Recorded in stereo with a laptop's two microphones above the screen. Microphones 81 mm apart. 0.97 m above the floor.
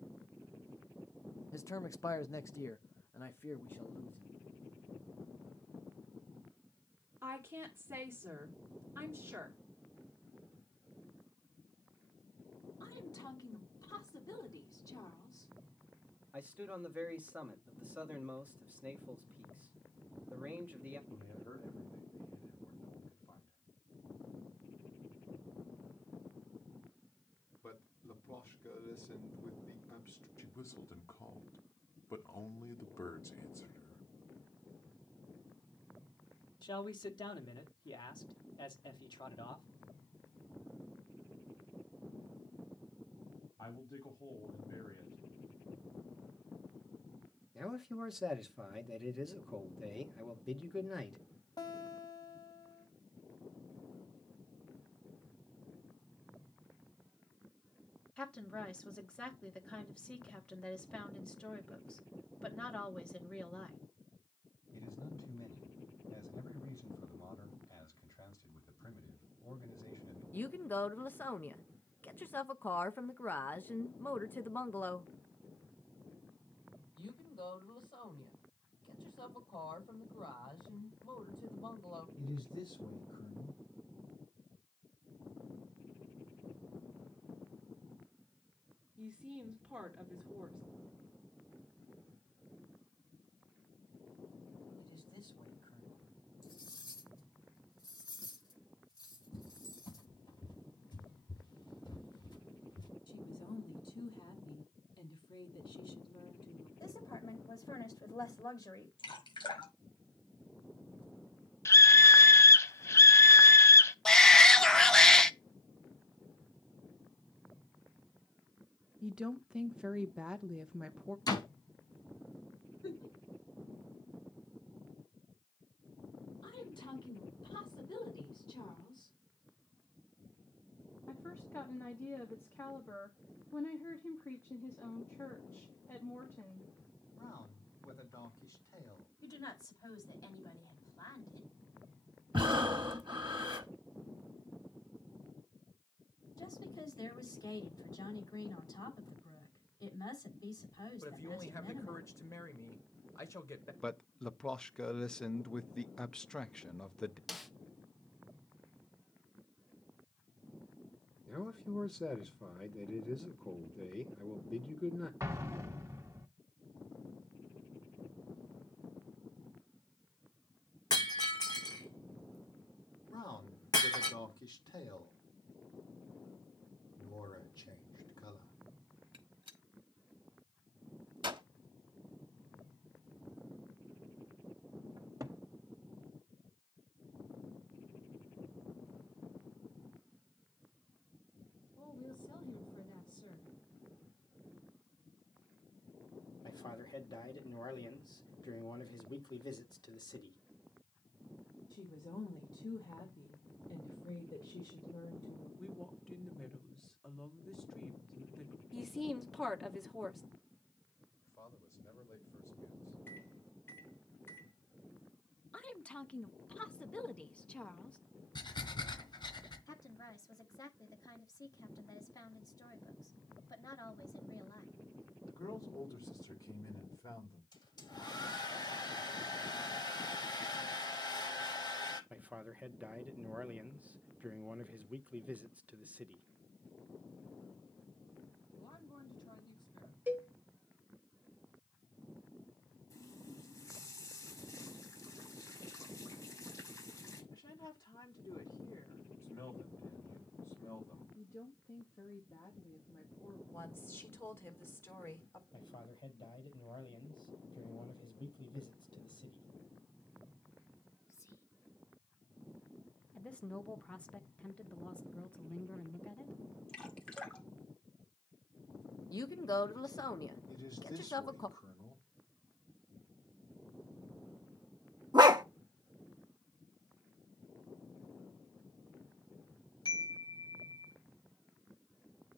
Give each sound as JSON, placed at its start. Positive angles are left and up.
{"t": 1.5, "sound": "a man speaking", "side_deg": 35, "distance_m": 0.5}
{"t": 7.2, "sound": "a woman speaking", "side_deg": -30, "distance_m": 2.0}
{"t": 12.8, "sound": "a woman speaking", "side_deg": 45, "distance_m": 3.0}
{"t": 16.3, "sound": "a man speaking", "side_deg": -20, "distance_m": 1.9}
{"t": 21.1, "sound": "a man speaking", "side_deg": 40, "distance_m": 2.5}
{"t": 27.6, "sound": "a man speaking", "side_deg": 30, "distance_m": 2.5}
{"t": 30.4, "sound": "a man speaking", "side_deg": 40, "distance_m": 1.7}
{"t": 36.6, "sound": "a man speaking", "side_deg": 65, "distance_m": 1.4}
{"t": 43.6, "sound": "a man speaking", "side_deg": 45, "distance_m": 4.5}
{"t": 47.5, "sound": "a man speaking", "side_deg": -5, "distance_m": 1.6}
{"t": 51.6, "sound": "a guitar", "side_deg": 55, "distance_m": 0.9}
{"t": 58.2, "sound": "a woman speaking", "side_deg": 15, "distance_m": 2.0}
{"t": 64.7, "sound": "a man speaking", "side_deg": 45, "distance_m": 5.5}
{"t": 70.3, "sound": "a woman speaking", "side_deg": 25, "distance_m": 0.6}
{"t": 77.0, "sound": "a woman speaking", "side_deg": 80, "distance_m": 5.0}
{"t": 82.2, "sound": "a man speaking", "side_deg": 80, "distance_m": 4.5}
{"t": 89.0, "sound": "a woman speaking", "side_deg": -10, "distance_m": 2.0}
{"t": 94.8, "sound": "a man speaking", "side_deg": 65, "distance_m": 7.0}
{"t": 96.4, "sound": "cutlery clinking", "side_deg": 50, "distance_m": 6.0}
{"t": 99.3, "sound": "a cupboard door", "side_deg": 65, "distance_m": 5.5}
{"t": 103.1, "sound": "a woman speaking", "side_deg": 75, "distance_m": 1.8}
{"t": 106.8, "sound": "a woman speaking", "side_deg": 50, "distance_m": 4.0}
{"t": 109.0, "sound": "dripping", "side_deg": 75, "distance_m": 5.0}
{"t": 111.7, "sound": "a scream", "side_deg": 35, "distance_m": 0.5}
{"t": 114.0, "sound": "a shout", "side_deg": 5, "distance_m": 0.5}
{"t": 119.0, "sound": "a woman speaking", "side_deg": -10, "distance_m": 0.8}
{"t": 121.3, "sound": "a door slam", "side_deg": 55, "distance_m": 5.0}
{"t": 122.8, "sound": "a giggle", "side_deg": 50, "distance_m": 6.0}
{"t": 126.4, "sound": "a woman speaking", "side_deg": 80, "distance_m": 3.5}
{"t": 131.1, "sound": "a woman speaking", "side_deg": 30, "distance_m": 1.7}
{"t": 137.2, "sound": "a man speaking", "side_deg": 45, "distance_m": 4.5}
{"t": 139.2, "sound": "a woman speaking", "side_deg": 50, "distance_m": 5.0}
{"t": 142.3, "sound": "breathing", "side_deg": -85, "distance_m": 1.1}
{"t": 146.4, "sound": "a woman speaking", "side_deg": 55, "distance_m": 6.5}
{"t": 151.0, "sound": "a man speaking", "side_deg": 40, "distance_m": 0.8}
{"t": 153.8, "sound": "a man speaking", "side_deg": 10, "distance_m": 0.7}
{"t": 157.3, "sound": "a snare drum", "side_deg": 0, "distance_m": 0.7}
{"t": 161.3, "sound": "a man speaking", "side_deg": 0, "distance_m": 0.8}
{"t": 165.2, "sound": "an explosion", "side_deg": -35, "distance_m": 1.4}
{"t": 170.9, "sound": "breaking glass", "side_deg": 55, "distance_m": 3.5}
{"t": 173.1, "sound": "a man speaking", "side_deg": 60, "distance_m": 2.0}
{"t": 179.1, "sound": "a gunshot", "side_deg": -75, "distance_m": 1.2}
{"t": 185.0, "sound": "a cupboard door", "side_deg": -45, "distance_m": 0.8}
{"t": 191.8, "sound": "a woman speaking", "side_deg": 75, "distance_m": 5.5}
{"t": 196.4, "sound": "a man speaking", "side_deg": 60, "distance_m": 1.9}
{"t": 201.7, "sound": "a woman speaking", "side_deg": 60, "distance_m": 1.7}
{"t": 205.6, "sound": "a woman speaking", "side_deg": 5, "distance_m": 1.7}
{"t": 208.7, "sound": "a woman speaking", "side_deg": 0, "distance_m": 1.6}
{"t": 211.2, "sound": "a man speaking", "side_deg": 40, "distance_m": 4.0}
{"t": 213.1, "sound": "a microwave", "side_deg": 30, "distance_m": 3.5}
{"t": 215.5, "sound": "a woman speaking", "side_deg": 15, "distance_m": 1.1}
{"t": 218.3, "sound": "breathing", "side_deg": 70, "distance_m": 2.5}
{"t": 219.7, "sound": "a woman speaking", "side_deg": 50, "distance_m": 2.0}
{"t": 225.3, "sound": "a man speaking", "side_deg": 50, "distance_m": 4.5}
{"t": 227.5, "sound": "a hair dryer", "side_deg": 65, "distance_m": 6.5}
{"t": 232.1, "sound": "a man speaking", "side_deg": -15, "distance_m": 0.6}
{"t": 238.6, "sound": "a woman speaking", "side_deg": 65, "distance_m": 6.5}
{"t": 240.1, "sound": "a cowbell", "side_deg": -20, "distance_m": 0.7}
{"t": 242.9, "sound": "a running tap", "side_deg": 40, "distance_m": 5.0}
{"t": 247.3, "sound": "a woman speaking", "side_deg": 55, "distance_m": 3.0}
{"t": 249.2, "sound": "a man speaking", "side_deg": 45, "distance_m": 4.0}
{"t": 251.2, "sound": "a woman speaking", "side_deg": 40, "distance_m": 1.6}
{"t": 253.5, "sound": "a woman speaking", "side_deg": 30, "distance_m": 3.5}
{"t": 255.5, "sound": "a man speaking", "side_deg": 80, "distance_m": 5.0}
{"t": 261.1, "sound": "whispering", "side_deg": 40, "distance_m": 1.6}
{"t": 263.1, "sound": "a woman speaking", "side_deg": 15, "distance_m": 0.6}
{"t": 266.7, "sound": "dripping", "side_deg": 15, "distance_m": 2.0}
{"t": 269.1, "sound": "a woman speaking", "side_deg": 50, "distance_m": 0.8}
{"t": 270.5, "sound": "a man speaking", "side_deg": 55, "distance_m": 3.0}
{"t": 275.1, "sound": "a dog barking", "side_deg": -60, "distance_m": 0.7}
{"t": 279.9, "sound": "a chime", "side_deg": 65, "distance_m": 5.5}